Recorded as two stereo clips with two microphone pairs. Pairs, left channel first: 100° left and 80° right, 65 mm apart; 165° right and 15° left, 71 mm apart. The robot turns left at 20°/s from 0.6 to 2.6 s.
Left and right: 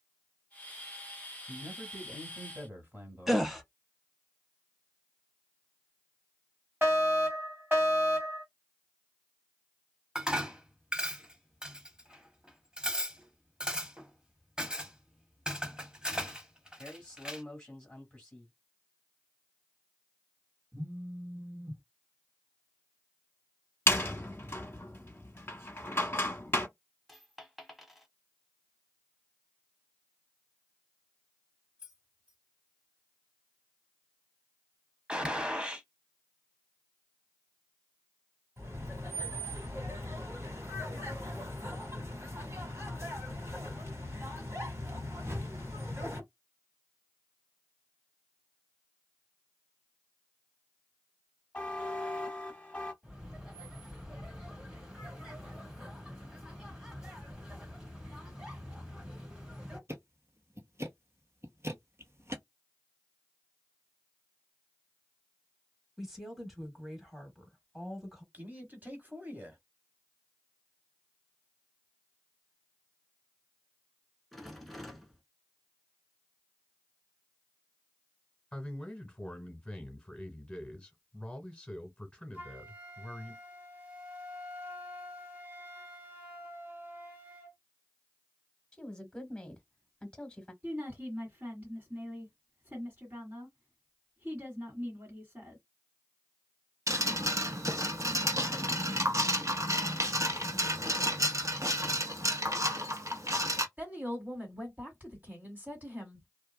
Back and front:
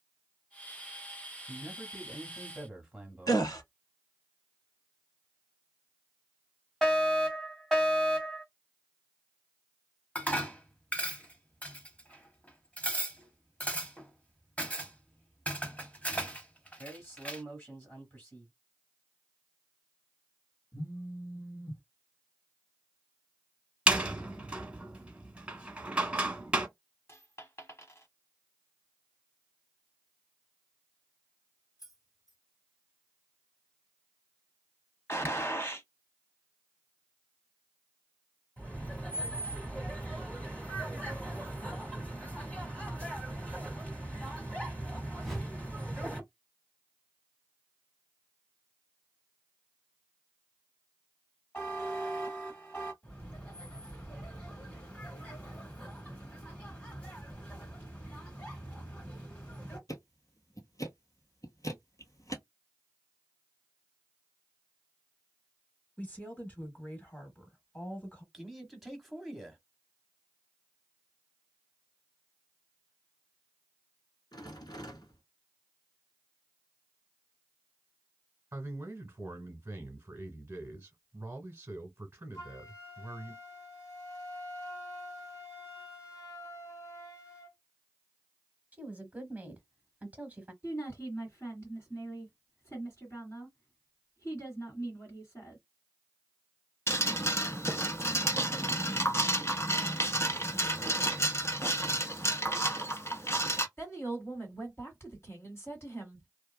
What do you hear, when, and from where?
1.5 s a man speaking: 35° right, 1.3 m; by 3.5 s 55° right, 1.3 m
3.3 s a gasp: 170° right, 0.7 m
6.8 s a fire alarm: 90° right, 2.5 m
10.2 s dishes clattering: 135° right, 0.7 m
16.8 s a man speaking: 160° left, 1.5 m
20.7 s a phone buzzing: 135° right, 1.1 m
23.9 s a door slam: 75° left, 0.9 m
27.1 s a dropped coin: 170° right, 0.7 m
31.8 s keys jangling: 150° right, 1.5 m
35.1 s a gunshot: 145° right, 0.6 m
38.6 s laughter: 100° right, 1.8 m
45.2 s a whoosh: 75° right, 1.0 m
51.5 s a buzzer: 150° left, 1.1 m
53.0 s laughter: 145° right, 1.4 m
59.9 s ticking: 125° right, 0.7 m
66.0 s a woman speaking: 165° right, 1.2 m
68.3 s a man speaking: 70° right, 1.0 m
74.3 s a rattle: 175° right, 0.8 m
78.5 s a man speaking: 40° left, 1.1 m
82.3 s a flute: 135° right, 2 m
88.7 s a woman speaking: 40° left, 1.1 m
90.6 s a woman speaking: 135° right, 1.7 m
96.9 s dripping: 115° right, 0.6 m
103.8 s a woman speaking: 130° right, 2 m